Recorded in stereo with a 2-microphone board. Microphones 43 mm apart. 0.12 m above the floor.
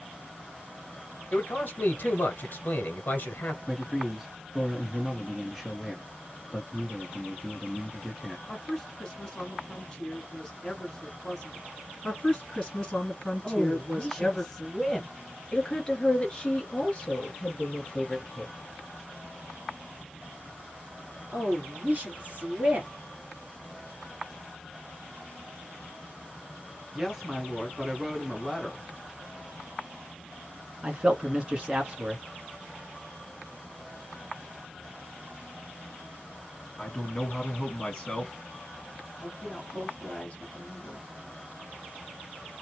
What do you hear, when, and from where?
1.3 s a man speaking: 50° left (ahead or behind), 1.5 m
3.7 s a man speaking: 10° right (ahead or behind), 1.1 m
8.5 s a woman speaking: 15° left (ahead or behind), 1.4 m
12.0 s a woman speaking: 15° left (ahead or behind), 2 m
13.4 s a woman speaking: 10° left (ahead or behind), 1.2 m
15.5 s a woman speaking: 20° left (ahead or behind), 2.0 m
21.3 s a woman speaking: 40° right (ahead or behind), 2 m
26.9 s a woman speaking: 15° right (ahead or behind), 1.2 m
30.8 s a man speaking: 30° right (ahead or behind), 1.1 m
36.8 s a man speaking: 15° left (ahead or behind), 1.6 m
39.2 s a woman speaking: 25° left (ahead or behind), 1.9 m